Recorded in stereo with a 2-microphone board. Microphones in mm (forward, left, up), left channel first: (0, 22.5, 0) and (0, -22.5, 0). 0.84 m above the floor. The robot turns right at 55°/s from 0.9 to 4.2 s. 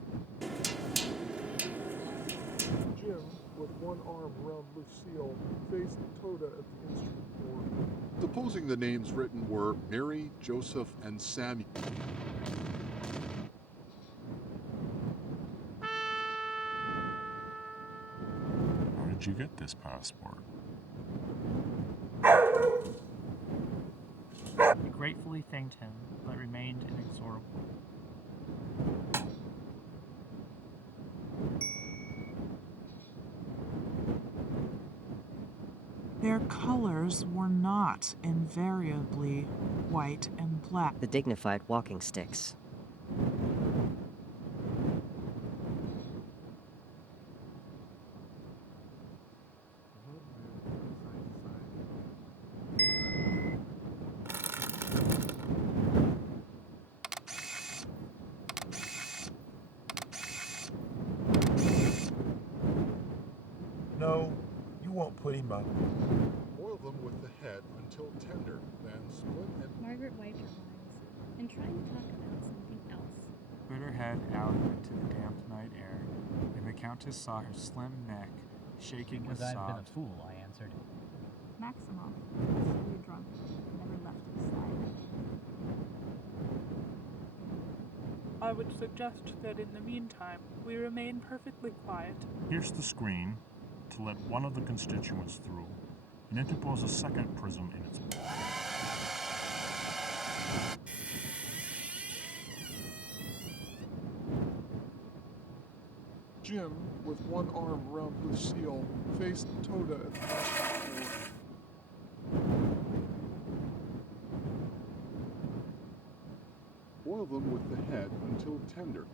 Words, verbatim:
Jim, with one arm around Lucille, faced Toda at the instrument board. Supposing the names written were Mary, Joseph, and Samuel. Where did you get this passport? He gratefully thanked him, but remained inexorable. Their colors were not invariably white and black. The dignified walking sticks. No, you won't put him up. Boil them with the head until tender, then split and... Margaret wiped her eyes and tried to talk about something else. Put her head out into the damp night air, and the Countess saw her slim neck shaking with sobs. Because I've been a fool, I answered. Maximov, you drunk, never left his side. I would suggest that in the meantime, we remain perfectly quiet. Pierce the screen to let one of the constituents through, and interpose a second prism in its place. Jim, with one arm around Lucille, faced Toda at the instrument board. Boil them with the head until tender.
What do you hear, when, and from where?
0.4 s knocking: straight behind; by 2.9 s 75° right
3.0 s a woman speaking: 40° left; by 7.7 s 110° left
8.2 s a man speaking: 20° right (ahead or behind)
11.7 s an explosion: 20° left (ahead or behind)
15.8 s a trumpet: 10° right (ahead or behind)
19.0 s a man speaking: 5° right (ahead or behind)
22.2 s a dog barking: 55° right (ahead or behind)
24.8 s a man speaking: 55° left (ahead or behind)
29.1 s a snare drum: 80° right
31.6 s a bell: 30° left (ahead or behind)
36.2 s a woman speaking: 20° right (ahead or behind)
41.0 s a man speaking: 20° left (ahead or behind)
49.9 s a man speaking: 70° left (ahead or behind)
52.8 s a bell: 45° left (ahead or behind)
54.2 s crushing: 85° right
57.0 s a camera shutter: 15° right (ahead or behind)
64.0 s a man speaking: 80° left
66.6 s a man speaking: 20° right (ahead or behind)
69.8 s a woman speaking: 40° left (ahead or behind)
73.7 s a man speaking: 10° left (ahead or behind)
79.0 s a man speaking: 25° left (ahead or behind)
81.6 s a woman speaking: 70° left (ahead or behind)
88.4 s a woman speaking: 60° right (ahead or behind)
92.5 s a man speaking: 85° right
98.1 s a hair dryer: 10° right (ahead or behind)
100.9 s a squeak: 30° right (ahead or behind)
106.4 s a woman speaking: 25° left (ahead or behind)
110.1 s a sliding door: 65° left (ahead or behind)
117.0 s a man speaking: 20° left (ahead or behind)